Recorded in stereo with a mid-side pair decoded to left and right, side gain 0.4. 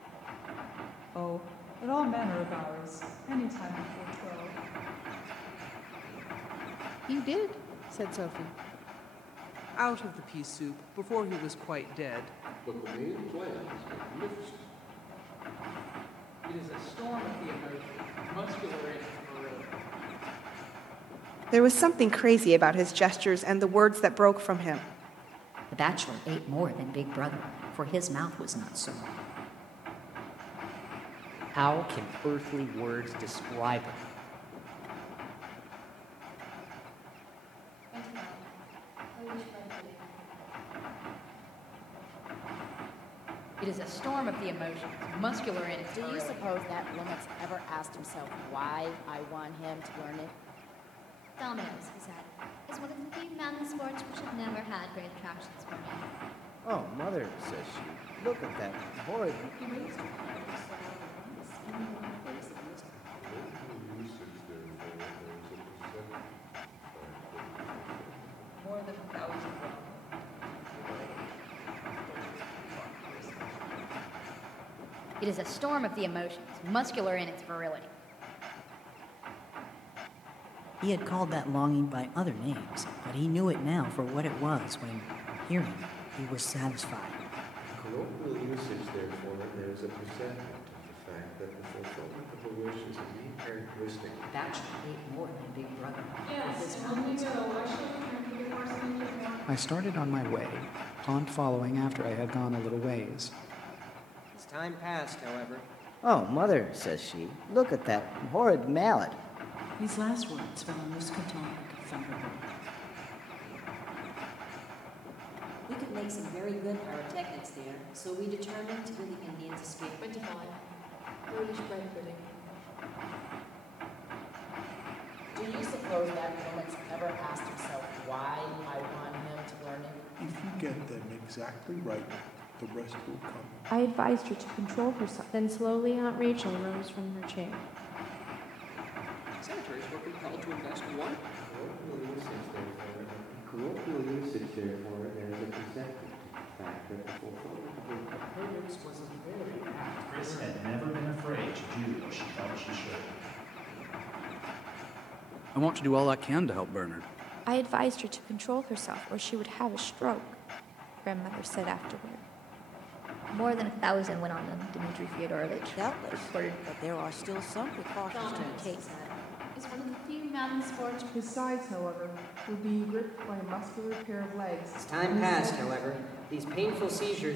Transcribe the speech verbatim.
Oh, at all manner of hours, any time before twelve. He did, said Sophie. Out of the pea soup before he was quite dead. But the main plan is magnificent. It is a storm of the emotion, muscular and heroic. There was something crazy about his gestures and the words that broke from him. The bachelor ate more than Big Brother, for his mouth was not so. How can earthly words describe it? It is a storm of the emotions, muscular and Do you suppose that Lummox ever asked himself why I want him to learn it? Dominoes, he said, is one of the few manly sports which have never had great attractions for me. Oh, Mother, says she, look at that horrid... He raised her head and saw the skin on the face of Mister More than a thousand dollars. It is a storm of the emotions, muscular in its virility. He had called that longing by other names, but he knew it now for what it was when, hearing it, he was satisfied. Colloquial usage, therefore, there is a presentment of the fact that the fulfillment of a wish is a main characteristic. Bachelor ate more than Big Brother. Yes, when we go, I shall I started on my way, Aunt following after I had gone a little ways. As time passed, however. Oh, Mother, says she, look at that horrid mallet. These last words fell on Mousqueton like a thunderbolt. We could make some very good pyrotechnics there, so we determined to give the Indians a escape. twenty-five. Foolish bread pudding. Do you suppose that Lummox ever asked himself why I want him to learn it? If you get them exactly right, the rest will come. I advised her to control herself. Then slowly Aunt Rachel rose from her chair. Senators were compelled to invest one. Colloquial usage, therefore, there is a presentment of the fact that the fulfillment of the purpose was a very act. Chris had never been afraid to do what she thought she should. I want to do all I can to help Bernard. I advised her to control herself or she would have a stroke, Grandmother said afterward. More than a thousand went on them, Dmitry Fyodorovich. Doubtless, but there are still some precautions to take. Is one of the few manly sports. His sides, however, will be gripped by a muscular pair of legs. As time passed, however, these painful seizures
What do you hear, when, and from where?
1.1 s a woman speaking: 40° left, 0.8 m; by 4.6 s 45° left, 3.5 m
7.1 s a woman speaking: 45° left, 0.7 m
9.8 s a woman speaking: 60° left, 0.8 m
12.7 s a man speaking: 20° left, 4.5 m
16.5 s a woman speaking: 5° left, 4.5 m
21.5 s a woman speaking: 50° right, 0.6 m
25.7 s a woman speaking: 50° right, 1.6 m
31.5 s a man speaking: 35° right, 1.2 m
37.9 s a woman speaking: 45° right, 8.5 m
43.6 s a woman speaking: 15° left, 2.5 m
45.9 s a woman speaking: 60° left, 1.1 m
51.4 s a woman speaking: 50° left, 2.5 m
56.6 s a man speaking: 15° right, 1.5 m
59.6 s a woman speaking: 10° left, 4.5 m
62.9 s a man speaking: 20° left, 7 m
68.6 s a woman speaking: 35° left, 6.5 m
75.2 s a woman speaking: 15° right, 1.6 m
80.8 s a man speaking: 15° left, 1.2 m
87.6 s a man speaking: 60° right, 5.5 m
94.2 s a woman speaking: 60° left, 5 m
96.2 s a woman speaking: 60° right, 9 m
99.5 s a man speaking: 35° left, 1.3 m
104.3 s a man speaking: 20° left, 2 m
106.0 s a man speaking: 30° left, 1.1 m
109.8 s a woman speaking: 40° left, 3.5 m
115.7 s a woman speaking: 30° right, 4.5 m
120.0 s a woman speaking: 40° left, 6.5 m
125.4 s a woman speaking: 5° right, 7.5 m
130.2 s a man speaking: 15° left, 3 m
133.7 s a woman speaking: 50° right, 0.8 m
135.3 s a woman speaking: 20° left, 1.3 m
139.4 s a man speaking: 35° left, 3.5 m
141.3 s a man speaking: 65° right, 6 m
143.3 s a man speaking: 40° right, 3.5 m
148.1 s a man speaking: 60° left, 6.5 m
150.1 s a man speaking: 35° right, 9.5 m
155.6 s a man speaking: 5° right, 0.6 m
157.5 s a woman speaking: 65° right, 0.7 m
163.3 s a woman speaking: 45° right, 1.3 m
165.8 s a woman speaking: 40° left, 0.7 m
168.1 s a woman speaking: 30° left, 6 m
171.1 s a woman speaking: 10° right, 2.5 m
174.7 s a man speaking: 15° right, 4.5 m